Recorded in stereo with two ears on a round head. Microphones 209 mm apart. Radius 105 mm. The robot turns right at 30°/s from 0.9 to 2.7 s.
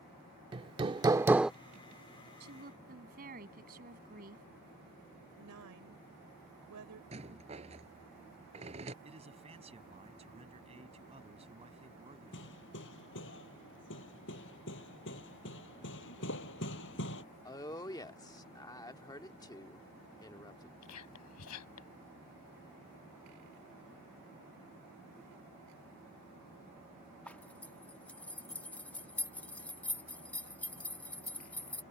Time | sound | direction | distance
0.5 | hammering | 20° right (ahead or behind) | ?
2.4 | a woman speaking | 45° right (ahead or behind) | ?
5.4 | a woman speaking | 75° right (ahead or behind) | ?
7.1 | a rattle | 25° right (ahead or behind) | ?
9.0 | a man speaking | 30° right (ahead or behind) | ?
12.3 | hammering | 55° left (ahead or behind) | ?
17.4 | a woman speaking | 15° left (ahead or behind) | ?
20.8 | whispering | 75° left (ahead or behind) | ?
27.3 | a zipper | 5° left (ahead or behind) | ?